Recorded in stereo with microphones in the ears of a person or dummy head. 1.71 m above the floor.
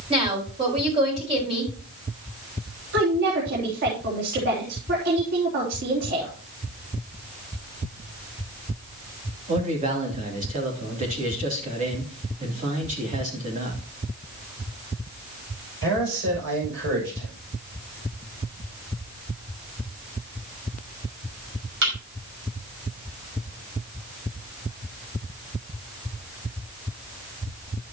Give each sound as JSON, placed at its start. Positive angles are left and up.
{"t": 0.1, "sound": "a woman speaking", "side_deg": -25, "distance_m": 5.0}
{"t": 2.9, "sound": "a woman speaking", "side_deg": -60, "distance_m": 3.5}
{"t": 9.5, "sound": "a man speaking", "side_deg": -35, "distance_m": 3.0}
{"t": 15.8, "sound": "a man speaking", "side_deg": -65, "distance_m": 6.5}
{"t": 21.8, "sound": "a thud", "side_deg": -60, "distance_m": 5.0}